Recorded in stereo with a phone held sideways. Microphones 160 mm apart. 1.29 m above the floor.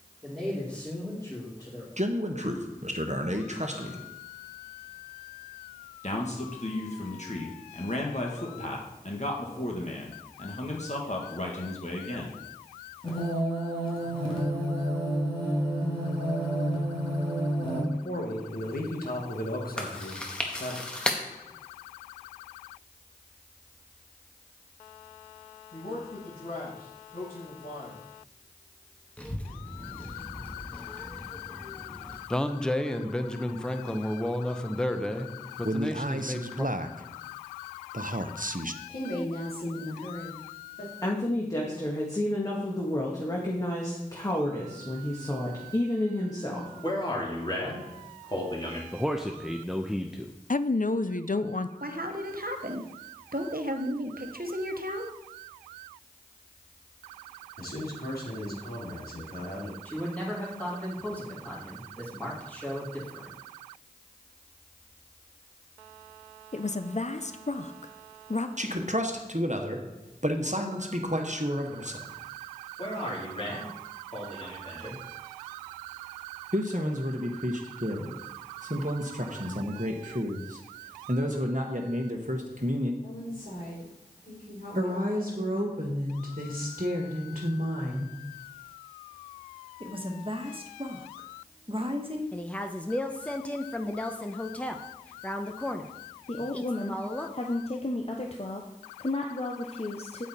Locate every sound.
0.2 s a man speaking: 5° right (ahead or behind), 3 m; by 1.9 s 40° left (ahead or behind), 3 m
2.0 s a man speaking: 50° right (ahead or behind), 1.0 m
6.0 s a man speaking: 50° left (ahead or behind), 1.5 m
13.0 s singing: 35° left (ahead or behind), 2.5 m
17.9 s a man speaking: 70° left (ahead or behind), 1.8 m
19.8 s chewing: 5° left (ahead or behind), 1.5 m
25.7 s a man speaking: 80° left, 6.5 m
29.2 s a child speaking: 10° left (ahead or behind), 1.1 m
32.3 s a man speaking: 5° left (ahead or behind), 0.8 m
35.6 s a man speaking: 60° right (ahead or behind), 0.7 m
38.9 s a woman speaking: 80° left, 3.5 m
41.0 s a woman speaking: 20° left (ahead or behind), 1.4 m
46.8 s a man speaking: 30° left (ahead or behind), 2.5 m
48.9 s a man speaking: 5° right (ahead or behind), 0.6 m
50.5 s a woman speaking: 60° left (ahead or behind), 0.5 m
51.8 s a woman speaking: 70° right (ahead or behind), 1.0 m
57.6 s a man speaking: 75° left (ahead or behind), 3 m
59.9 s a man speaking: 10° left (ahead or behind), 2.5 m
66.5 s a woman speaking: 50° left (ahead or behind), 0.7 m
68.6 s a man speaking: 50° right (ahead or behind), 1.1 m
72.8 s a man speaking: 40° left (ahead or behind), 3.5 m
76.5 s a man speaking: 55° right (ahead or behind), 1.0 m
83.0 s a woman speaking: 60° left (ahead or behind), 5 m
84.8 s a woman speaking: 50° right (ahead or behind), 1.8 m
89.8 s a woman speaking: 35° right (ahead or behind), 1.3 m
92.3 s a woman speaking: 10° left (ahead or behind), 0.6 m
96.3 s a woman speaking: 45° left (ahead or behind), 0.8 m